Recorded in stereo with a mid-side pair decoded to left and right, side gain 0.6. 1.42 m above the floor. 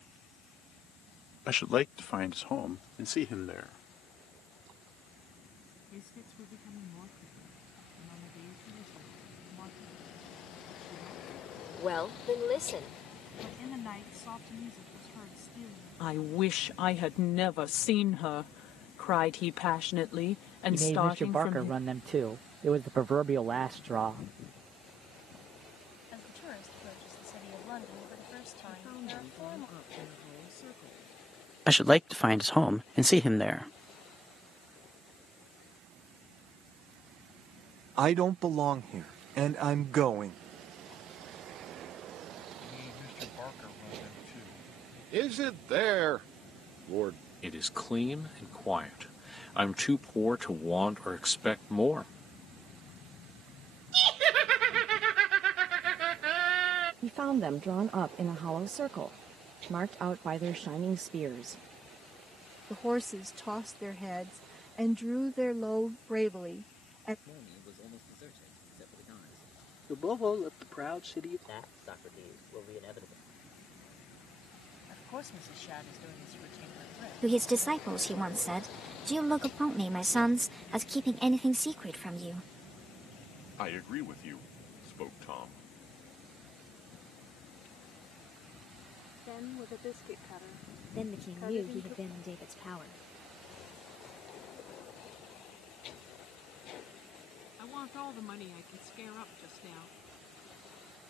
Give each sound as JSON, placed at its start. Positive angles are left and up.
{"t": 1.5, "sound": "a man speaking", "azimuth_deg": 50}
{"t": 5.9, "sound": "a woman speaking", "azimuth_deg": 50}
{"t": 11.7, "sound": "a woman speaking", "azimuth_deg": 40}
{"t": 13.4, "sound": "a woman speaking", "azimuth_deg": 40}
{"t": 16.0, "sound": "a woman speaking", "azimuth_deg": 65}
{"t": 20.7, "sound": "a man speaking", "azimuth_deg": -40}
{"t": 26.1, "sound": "a woman speaking", "azimuth_deg": 60}
{"t": 28.7, "sound": "a woman speaking", "azimuth_deg": 65}
{"t": 31.7, "sound": "a man speaking", "azimuth_deg": 0}
{"t": 38.0, "sound": "a man speaking", "azimuth_deg": -50}
{"t": 42.6, "sound": "a man speaking", "azimuth_deg": 35}
{"t": 45.1, "sound": "a man speaking", "azimuth_deg": -65}
{"t": 47.4, "sound": "a man speaking", "azimuth_deg": 10}
{"t": 53.9, "sound": "laughter", "azimuth_deg": -55}
{"t": 57.0, "sound": "a woman speaking", "azimuth_deg": -45}
{"t": 62.7, "sound": "a woman speaking", "azimuth_deg": -5}
{"t": 67.2, "sound": "a man speaking", "azimuth_deg": 60}
{"t": 69.9, "sound": "a man speaking", "azimuth_deg": 30}
{"t": 71.5, "sound": "a man speaking", "azimuth_deg": 55}
{"t": 74.9, "sound": "a woman speaking", "azimuth_deg": 55}
{"t": 77.2, "sound": "a woman speaking", "azimuth_deg": -15}
{"t": 83.6, "sound": "a man speaking", "azimuth_deg": 65}
{"t": 89.3, "sound": "a woman speaking", "azimuth_deg": 65}
{"t": 91.0, "sound": "a woman speaking", "azimuth_deg": 30}
{"t": 97.6, "sound": "a woman speaking", "azimuth_deg": 60}